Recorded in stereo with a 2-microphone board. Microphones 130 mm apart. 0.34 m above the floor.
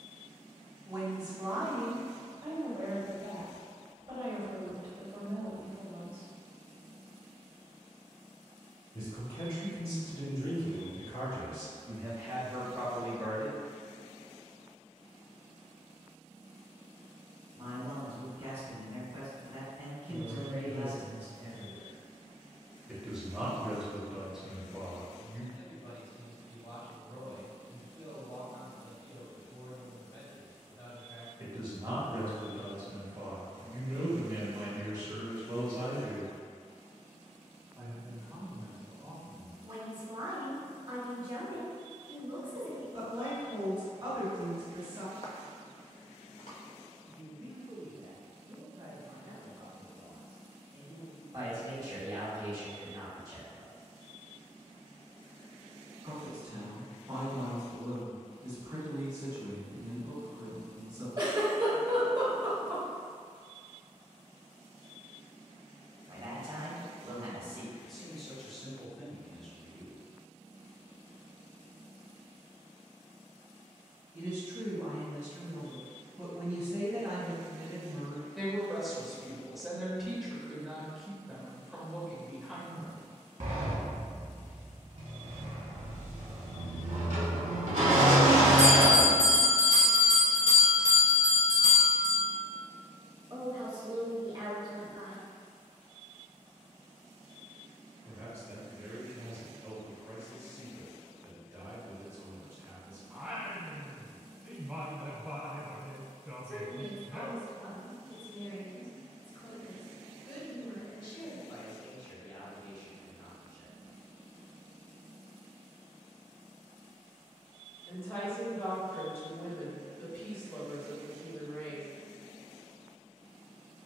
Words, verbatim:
When he's flying, I'm aware of the cat, but I approved the formality for once. His coquetry consisted in drinking the carcass. You have had her properly guarded? My loves were casting in their quest for that and kills are very lessons everywhere. It does not rest with us in the father. Everybody seems to be watching Roy and still walk onto the field before the adventure without attraction. It does not rest with us in the father. You know the man, my dear sir, as well as I do. I have been complimented often. When he's flying, I mean jumping, he looks as if he... But life holds other things for some. By its nature, the allegation could not be checked. Prophetstown, five miles below, is prettily situated in Oak Grove in Suffolk. By that time, we'll have a secret. It seems such a simple thing as for you. It is true I am Mister Miller, but when you say that I have committed murder, they were restless pupils, and their teacher could not keep them from looking behind them. Oh, how slowly the hours went by. Perhaps that very chasm held the priceless secret that died with its owners half as fine. Certainly, it's always fun. It's merry. It's cleverness, good humor, and cheer. By its nature, the allegation could not be checked. Enticing doctrine to women, the peace lovers of the human race.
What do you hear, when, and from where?
0.8 s a woman speaking: 30° right (ahead or behind), 1.1 m
2.4 s a woman speaking: 45° right (ahead or behind), 1.8 m
8.9 s a man speaking: 50° left (ahead or behind), 1.7 m
11.9 s a man speaking: 25° right (ahead or behind), 0.9 m
17.6 s a man speaking: 40° right (ahead or behind), 1.8 m
20.1 s a man speaking: 20° right (ahead or behind), 1.7 m
22.9 s a man speaking: 5° right (ahead or behind), 1.3 m
25.5 s a man speaking: 40° left (ahead or behind), 1.8 m
31.4 s a man speaking: 30° right (ahead or behind), 1.3 m
37.8 s a man speaking: 15° right (ahead or behind), 0.8 m
39.6 s a woman speaking: 40° right (ahead or behind), 1.3 m
42.9 s a woman speaking: 40° right (ahead or behind), 2.0 m
45.1 s footsteps: 50° left (ahead or behind), 0.6 m; by 46.6 s 75° left (ahead or behind), 2 m
47.0 s a man speaking: 40° right (ahead or behind), 1.2 m
51.3 s a man speaking: 35° right (ahead or behind), 1.5 m
56.0 s a man speaking: 30° right (ahead or behind), 1.7 m
61.2 s a giggle: 35° right (ahead or behind), 0.9 m
66.1 s a man speaking: 45° right (ahead or behind), 1.6 m
67.8 s a man speaking: centre (ahead or behind), 1.5 m
74.1 s a woman speaking: 30° right (ahead or behind), 1.3 m
78.3 s a woman speaking: centre (ahead or behind), 1.0 m
83.4 s a sliding door: 75° right (ahead or behind), 0.8 m
88.6 s a bell: 70° left (ahead or behind), 1.3 m
93.3 s a woman speaking: 40° right (ahead or behind), 1.0 m
98.0 s a man speaking: 20° right (ahead or behind), 1.1 m
103.1 s singing: 10° right (ahead or behind), 0.9 m
106.4 s a woman speaking: 40° left (ahead or behind), 1.5 m
111.5 s a man speaking: 35° left (ahead or behind), 1.2 m
117.9 s a woman speaking: 20° left (ahead or behind), 1.2 m